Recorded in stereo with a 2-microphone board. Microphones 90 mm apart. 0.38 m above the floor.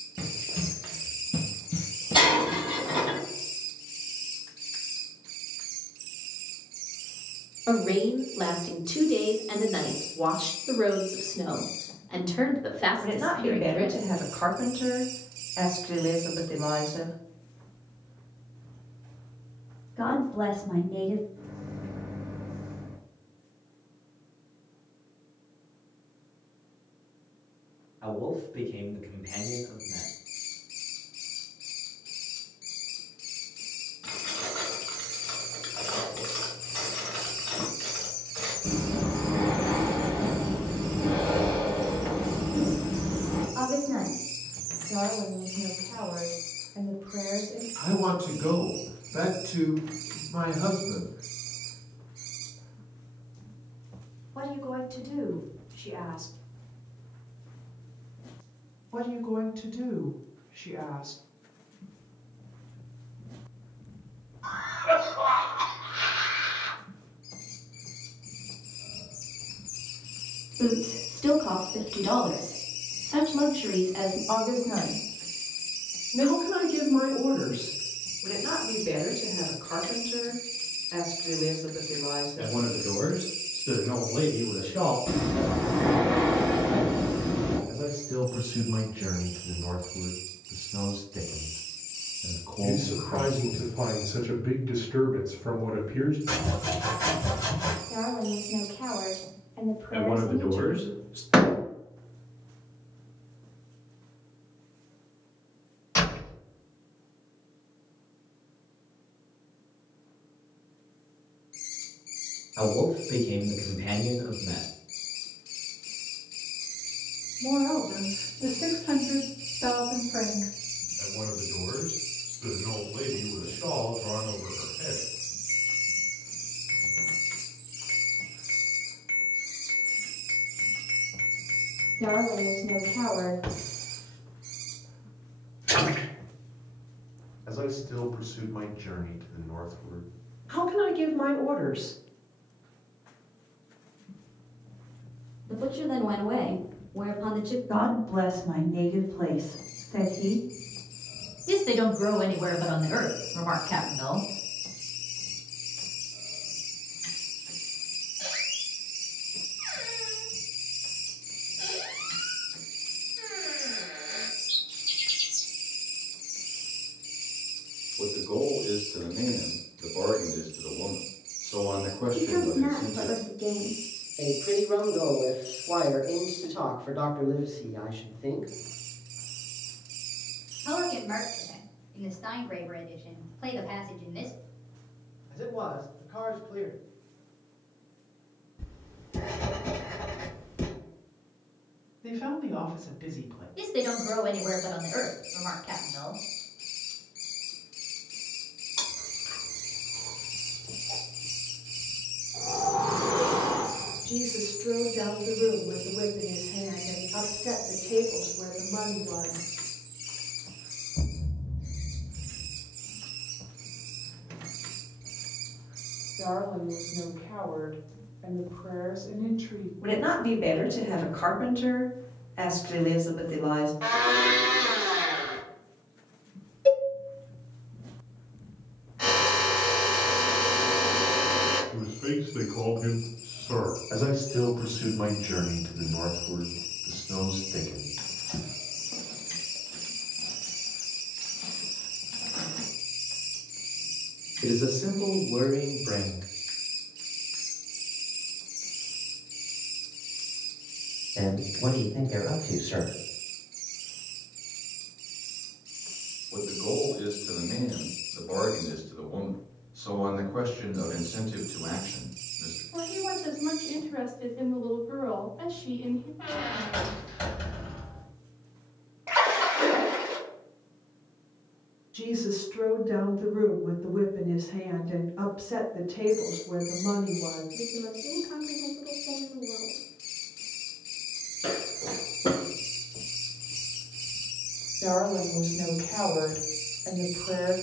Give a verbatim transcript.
A rain lasting two days and a night washed the roads of snow and turned the fast disappearing drift. Would it not be better drift. to have a carpenter? Asked Elizabeth Eliza. God bless my native... A wolf became the companion of men. August ninth. Darwin was no coward, and the prayers and... I want to go back to my husband. What are you going to do? She asked. What are you going to do? She asked. Boots still cost fifty dollars. Such luxuries as... August ninth. Now how can I give my orders? Would it not be better to have a carpenter? Asked Elizabeth Eliza. At one of the doors stood an old lady with a shawl. As I still pursued my journey to the northward, the snows thickened, and the cold... It is surprising to find such a big disturbance from what appears... Darwin was no coward, and the prayers... At one of the doors... A wolf became the companion of men. Moreover, the six hundred thousand francs. At one of the doors stood an old lady with a shawl drawn over her head. Darwin was no coward. As I still pursued my journey to the northward. How can I give my orders? The butcher then went away, whereupon the chip... God bless my native place, said he. Yes, they don't grow anywhere but on the earth, remarked Captain Bill. What the goal is to the man, the bargain is to the woman. So on the question whether it's butler to the game. A pretty rum go if Squire aims to talk for Doctor Livesey, I should think. Pelican Merchant, in the Steingraber edition, play the passage in this. As it was, the car is cleared. They found the office a busy place. Yes, they don't grow anywhere but on the earth, remarked Captain Bill. Jesus strode down the room with the whip in his hand and upset the tables where the money was. Darwin was no coward, and the prayers and entreaties... Would it not be better to have a carpenter? Asked Elizabeth Eliza. To his face they called him Sir. As I still pursued my journey to the northward, the snows thickened. It is a simple, worrying brain. And what do you think they're up to, sir? What the goal is to the man, the bargain is to the woman. So on the question of incentive to action, Mister Well, he was as much interested in the little girl as she in him. Jesus strode down the room with the whip in his hand and upset the tables where the money was. It's the most incomprehensible thing in the world. Darwin was no coward, and the prayer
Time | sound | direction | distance
0.2 | running footsteps | 25° right (ahead or behind) | 1.1 m
2.1 | breaking glass | 70° left (ahead or behind) | 1.2 m
7.7 | a woman speaking | 5° left (ahead or behind) | 0.8 m
13.0 | a woman speaking | 10° left (ahead or behind) | 1.0 m
20.0 | a woman speaking | 15° left (ahead or behind) | 1.2 m
21.4 | a microwave | 10° right (ahead or behind) | 1.0 m
28.0 | a man speaking | 20° right (ahead or behind) | 1.6 m
34.0 | keys jangling | 10° left (ahead or behind) | 1.6 m
38.6 | breathing | 25° left (ahead or behind) | 1.1 m
43.5 | a woman speaking | 25° right (ahead or behind) | 0.9 m
44.9 | a woman speaking | 30° right (ahead or behind) | 0.8 m
47.8 | a man speaking | 30° right (ahead or behind) | 0.9 m
54.4 | a woman speaking | 35° left (ahead or behind) | 1.9 m
58.9 | a woman speaking | 10° left (ahead or behind) | 1.4 m
64.4 | a cough | 15° right (ahead or behind) | 1.4 m
70.6 | a woman speaking | 10° right (ahead or behind) | 1.1 m
74.3 | a woman speaking | 30° left (ahead or behind) | 1.7 m
76.2 | a woman speaking | 35° right (ahead or behind) | 1.2 m
78.2 | a woman speaking | centre (ahead or behind) | 1.9 m
82.4 | a man speaking | 15° left (ahead or behind) | 1.0 m
85.1 | breathing | 10° left (ahead or behind) | 1.3 m
87.7 | a man speaking | 25° right (ahead or behind) | 1.1 m
92.6 | a man speaking | 35° right (ahead or behind) | 1.4 m
96.3 | sawing | 40° left (ahead or behind) | 1.0 m
97.9 | a woman speaking | 15° right (ahead or behind) | 1.3 m
99.9 | a man speaking | 25° left (ahead or behind) | 1.4 m
101.3 | a door slam | 10° right (ahead or behind) | 0.9 m
106.0 | a door slam | 35° left (ahead or behind) | 1.4 m
112.6 | a man speaking | 30° left (ahead or behind) | 1.4 m
117.4 | a woman speaking | 15° left (ahead or behind) | 1.5 m
121.0 | a man speaking | 15° left (ahead or behind) | 1.9 m
125.5 | a ringtone | 35° right (ahead or behind) | 1.3 m
132.0 | a woman speaking | 45° left (ahead or behind) | 1.3 m
133.4 | a splash | 20° left (ahead or behind) | 1.5 m
137.5 | a man speaking | 35° left (ahead or behind) | 0.9 m
140.5 | a woman speaking | centre (ahead or behind) | 0.9 m
145.5 | a woman speaking | 20° right (ahead or behind) | 0.8 m
147.7 | a woman speaking | 35° left (ahead or behind) | 1.2 m
151.5 | a woman speaking | 20° left (ahead or behind) | 0.8 m
158.2 | a squeak | 10° left (ahead or behind) | 1.6 m
164.4 | a bird | 40° left (ahead or behind) | 1.3 m
168.0 | a man speaking | 30° right (ahead or behind) | 1.0 m
172.1 | a woman speaking | 20° left (ahead or behind) | 1.0 m
174.2 | a man speaking | 5° right (ahead or behind) | 0.9 m
180.7 | a woman speaking | 15° left (ahead or behind) | 1.3 m
185.3 | a man speaking | 40° left (ahead or behind) | 0.9 m
188.6 | writing | 25° left (ahead or behind) | 0.9 m
192.0 | a woman speaking | 10° left (ahead or behind) | 1.9 m
193.6 | a woman speaking | centre (ahead or behind) | 1.1 m
198.8 | chewing | 50° left (ahead or behind) | 1.1 m
202.3 | a whoosh | 50° left (ahead or behind) | 1.5 m
204.1 | a woman speaking | centre (ahead or behind) | 1.9 m
211.0 | a thud | 55° left (ahead or behind) | 0.6 m
216.2 | a woman speaking | 40° right (ahead or behind) | 1.4 m
219.8 | a woman speaking | 25° left (ahead or behind) | 1.1 m
223.8 | a blender | 25° right (ahead or behind) | 1.0 m
226.7 | a cowbell | 15° left (ahead or behind) | 0.8 m
229.0 | a drill | 5° left (ahead or behind) | 1.6 m
231.7 | a man speaking | 20° left (ahead or behind) | 1.2 m
233.9 | a man speaking | 15° left (ahead or behind) | 1.2 m
238.0 | a drawer | 15° right (ahead or behind) | 0.6 m
244.4 | a man speaking | 20° right (ahead or behind) | 1.0 m
251.2 | a man speaking | 35° left (ahead or behind) | 1.7 m
256.3 | a man speaking | 40° left (ahead or behind) | 1.7 m
262.7 | a woman speaking | 25° left (ahead or behind) | 1.7 m
266.2 | a squeak | 15° left (ahead or behind) | 1.6 m
269.1 | a splash | 25° right (ahead or behind) | 0.8 m
271.9 | a woman speaking | 25° right (ahead or behind) | 1.3 m
277.5 | a woman speaking | 45° left (ahead or behind) | 1.9 m
281.4 | footsteps | 75° left (ahead or behind) | 1.4 m
284.8 | a woman speaking | centre (ahead or behind) | 1.0 m